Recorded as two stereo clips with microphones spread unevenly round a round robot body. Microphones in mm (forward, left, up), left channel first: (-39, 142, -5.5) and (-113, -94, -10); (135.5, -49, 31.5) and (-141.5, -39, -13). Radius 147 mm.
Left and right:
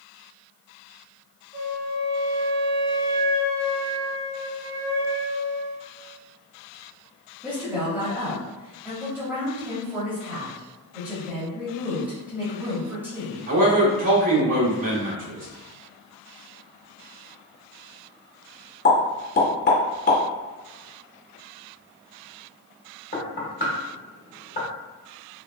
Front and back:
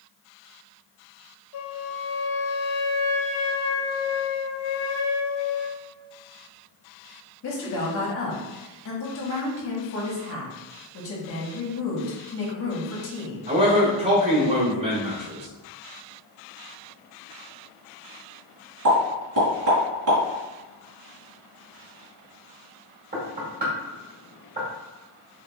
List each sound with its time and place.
1.5 s a flute: 40° right, 0.6 m
7.4 s a woman speaking: 30° right, 1.2 m
13.5 s a man speaking: 135° right, 1.6 m
18.9 s a pop: 130° left, 1.9 m
23.1 s knocking: 125° left, 1.8 m